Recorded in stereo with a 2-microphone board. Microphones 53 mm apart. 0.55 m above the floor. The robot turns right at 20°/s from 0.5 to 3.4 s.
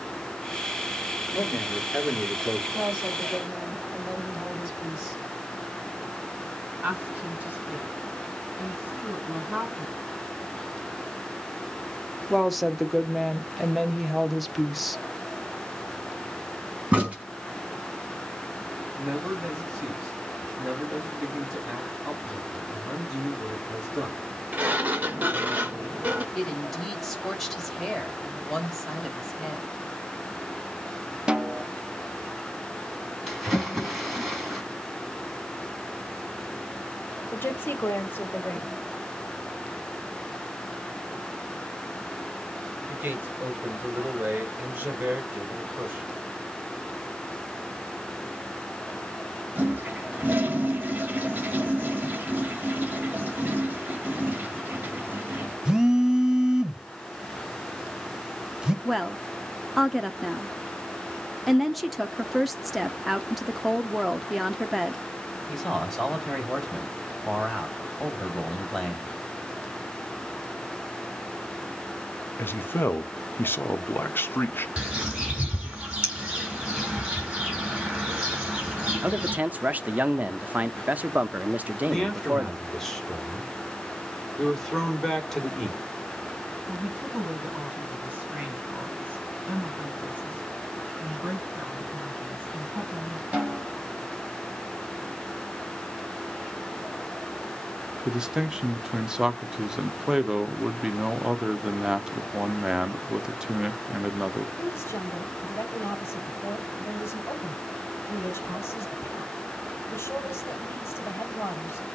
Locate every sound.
1.3 s a man speaking: 20° left (ahead or behind), 1.7 m; by 2.6 s centre (ahead or behind), 1.7 m
2.7 s a woman speaking: 25° right (ahead or behind), 4.5 m; by 5.2 s 10° right (ahead or behind), 4.5 m
6.8 s a woman speaking: 30° right (ahead or behind), 4 m
12.3 s a woman speaking: centre (ahead or behind), 1.0 m
16.9 s a crack: 20° right (ahead or behind), 5.5 m
19.0 s a man speaking: 5° right (ahead or behind), 4 m
24.5 s a sliding door: 30° right (ahead or behind), 1.5 m
26.4 s a woman speaking: centre (ahead or behind), 3 m
31.3 s a snare drum: 15° right (ahead or behind), 0.6 m
33.3 s a splash: centre (ahead or behind), 4.5 m
37.3 s a woman speaking: 40° left (ahead or behind), 1.7 m
42.9 s a man speaking: 35° right (ahead or behind), 2.5 m
49.5 s a toilet flushing: 35° right (ahead or behind), 1.1 m
55.6 s a phone buzzing: 15° right (ahead or behind), 0.7 m
58.9 s a woman speaking: centre (ahead or behind), 0.7 m
65.5 s a man speaking: 5° left (ahead or behind), 3 m
72.4 s a man speaking: 45° left (ahead or behind), 0.9 m
74.8 s a bird: 20° right (ahead or behind), 4 m
79.0 s a man speaking: 30° right (ahead or behind), 0.7 m
81.8 s a man speaking: 5° left (ahead or behind), 2.5 m
86.7 s a woman speaking: 25° right (ahead or behind), 4.5 m
93.3 s a snare drum: 20° right (ahead or behind), 4.5 m
98.0 s a man speaking: 15° right (ahead or behind), 0.8 m
104.6 s a woman speaking: 50° left (ahead or behind), 2 m